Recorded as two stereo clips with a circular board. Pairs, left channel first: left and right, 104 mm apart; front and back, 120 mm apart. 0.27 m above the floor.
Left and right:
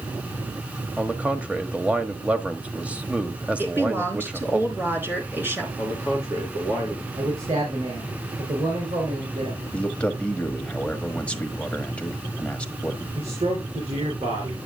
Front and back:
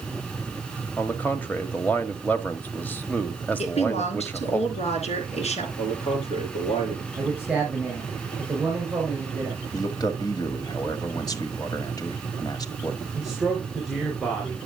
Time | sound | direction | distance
1.0 | a man speaking | 40° right | 0.9 m
3.6 | a woman speaking | 20° right | 3.5 m
5.8 | a man speaking | 35° right | 5.5 m
7.2 | a man speaking | 100° right | 3.5 m
9.7 | a man speaking | 20° left | 1.2 m
13.2 | a man speaking | 95° right | 3.5 m